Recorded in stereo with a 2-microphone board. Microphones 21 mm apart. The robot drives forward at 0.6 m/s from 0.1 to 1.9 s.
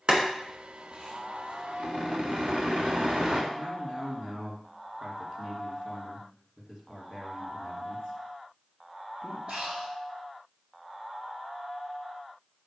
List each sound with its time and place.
0.1 s boiling: 50° right (ahead or behind), 2 m; by 3.4 s 60° right (ahead or behind), 1.8 m
3.5 s a man speaking: 40° right (ahead or behind), 3 m
9.5 s breathing: 75° right (ahead or behind), 2.5 m